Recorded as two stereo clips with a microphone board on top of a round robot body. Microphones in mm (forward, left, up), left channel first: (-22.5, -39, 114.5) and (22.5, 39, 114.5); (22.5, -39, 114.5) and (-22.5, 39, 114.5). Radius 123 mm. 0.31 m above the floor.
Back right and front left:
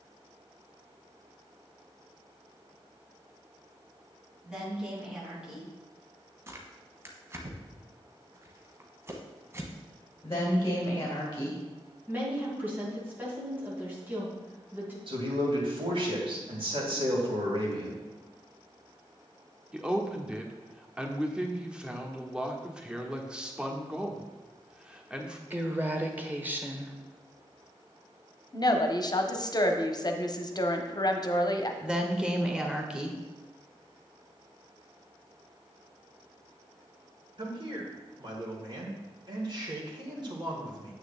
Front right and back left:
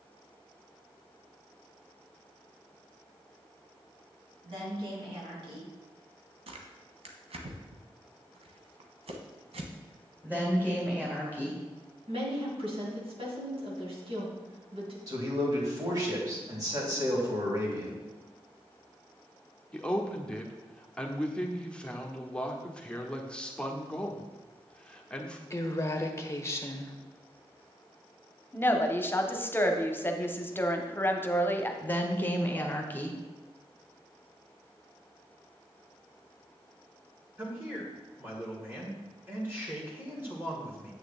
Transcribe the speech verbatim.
Then came anarchy. Then came anarchy. Many have presented specimens of their skill. The t- So he loaded four ships and set sail for Arabia. He opened it, and within he found a lock of hair like spun gold. And eradication. Nobody shall disturb you, said Missus Durrant peremptorily. Then came anarchy. Come here, my little man, and shake hands along with me.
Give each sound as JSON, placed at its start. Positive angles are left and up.
{"t": 4.4, "sound": "a woman speaking", "azimuth_deg": 145, "distance_m": 4.0}
{"t": 6.5, "sound": "tearing paper", "azimuth_deg": 125, "distance_m": 1.2}
{"t": 10.2, "sound": "a woman speaking", "azimuth_deg": -170, "distance_m": 2.5}
{"t": 12.1, "sound": "a woman speaking", "azimuth_deg": 130, "distance_m": 3.0}
{"t": 15.1, "sound": "a man speaking", "azimuth_deg": 70, "distance_m": 3.0}
{"t": 19.7, "sound": "a woman speaking", "azimuth_deg": 0, "distance_m": 1.4}
{"t": 25.5, "sound": "a woman speaking", "azimuth_deg": -5, "distance_m": 1.4}
{"t": 28.5, "sound": "a woman speaking", "azimuth_deg": -120, "distance_m": 1.1}
{"t": 31.8, "sound": "a woman speaking", "azimuth_deg": -10, "distance_m": 1.5}
{"t": 37.4, "sound": "a man speaking", "azimuth_deg": 60, "distance_m": 2.0}